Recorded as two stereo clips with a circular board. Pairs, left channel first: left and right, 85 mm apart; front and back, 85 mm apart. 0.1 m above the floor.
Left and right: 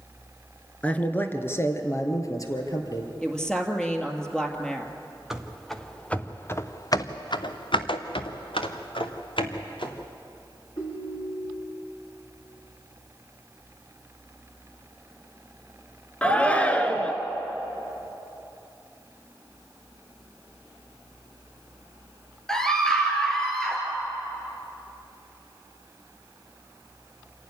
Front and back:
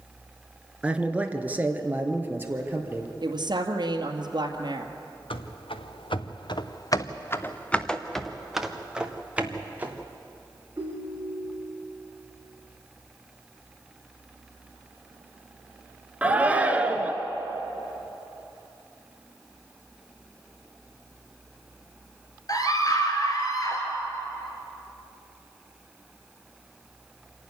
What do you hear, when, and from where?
0.8 s a man speaking: 130° left, 1.3 m; by 3.1 s 120° left, 2.5 m
3.2 s a woman speaking: 170° left, 2.0 m
5.3 s running footsteps: 5° right, 1.6 m; by 10.0 s 110° left, 2.5 m
10.8 s a ringtone: 115° left, 6.5 m
16.2 s a shout: 135° left, 1.3 m
22.5 s a scream: 5° left, 2.5 m